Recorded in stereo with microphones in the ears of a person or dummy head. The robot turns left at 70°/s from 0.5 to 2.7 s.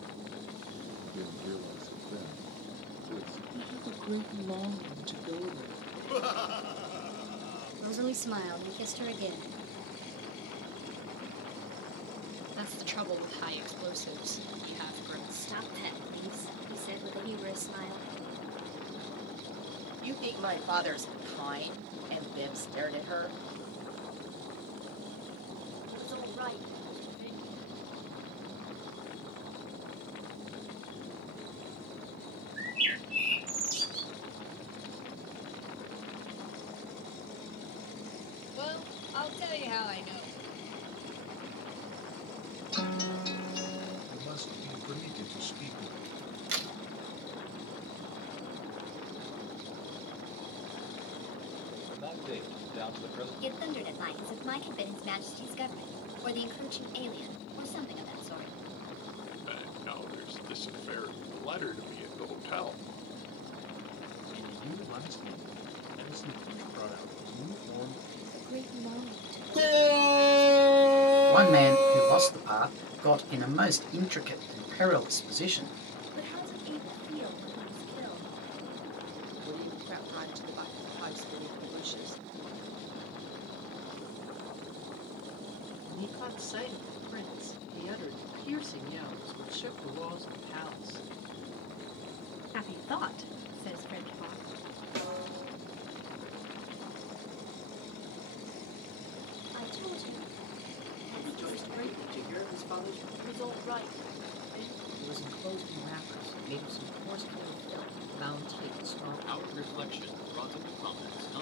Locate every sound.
0.9 s a man speaking: 45° right, 0.7 m; by 3.4 s 175° right, 0.7 m
3.5 s a woman speaking: 30° right (ahead or behind), 0.7 m
6.0 s laughter: 60° left (ahead or behind), 0.7 m
7.8 s a woman speaking: 85° right, 0.5 m
12.6 s a woman speaking: 70° right (ahead or behind), 0.5 m
15.3 s a woman speaking: 60° right (ahead or behind), 0.8 m
20.0 s a woman speaking: 80° right, 0.7 m
25.9 s a woman speaking: 65° right (ahead or behind), 0.9 m
32.6 s a bird: 80° right, 0.9 m
38.5 s a woman speaking: 35° left (ahead or behind), 0.9 m
42.7 s a guitar: 15° right (ahead or behind), 1.2 m
44.1 s a man speaking: 35° left (ahead or behind), 1.0 m
46.0 s a crack: 75° right (ahead or behind), 0.8 m
51.9 s a man speaking: 5° left (ahead or behind), 1.3 m
53.4 s a woman speaking: 60° left (ahead or behind), 1.3 m
59.5 s a man speaking: 25° left (ahead or behind), 0.6 m
64.3 s a man speaking: 80° left, 1.1 m
68.1 s a woman speaking: 60° right (ahead or behind), 0.8 m
69.5 s a shout: 35° right (ahead or behind), 0.6 m
71.3 s a man speaking: 55° right (ahead or behind), 1.4 m
76.2 s a woman speaking: 55° right (ahead or behind), 1.4 m
79.4 s a woman speaking: 65° right (ahead or behind), 0.5 m
85.8 s a woman speaking: 25° left (ahead or behind), 1.0 m
92.5 s a woman speaking: 50° left (ahead or behind), 0.6 m
95.0 s a snare drum: 55° right (ahead or behind), 0.8 m
99.5 s a woman speaking: 30° right (ahead or behind), 1.1 m
101.1 s a man speaking: 60° left (ahead or behind), 0.9 m
103.2 s a woman speaking: 40° left (ahead or behind), 0.7 m
105.0 s a man speaking: 65° right (ahead or behind), 1.4 m
109.3 s a man speaking: 65° left (ahead or behind), 1.3 m